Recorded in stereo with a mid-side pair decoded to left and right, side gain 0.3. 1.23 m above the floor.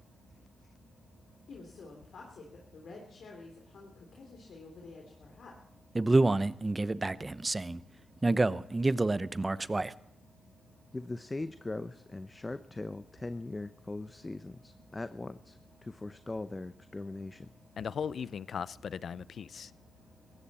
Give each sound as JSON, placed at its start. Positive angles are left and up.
{"t": 1.5, "sound": "a woman speaking", "azimuth_deg": 70, "distance_m": 3.0}
{"t": 6.0, "sound": "a man speaking", "azimuth_deg": -30, "distance_m": 0.8}
{"t": 10.9, "sound": "a man speaking", "azimuth_deg": 20, "distance_m": 0.7}
{"t": 17.8, "sound": "a man speaking", "azimuth_deg": 65, "distance_m": 0.6}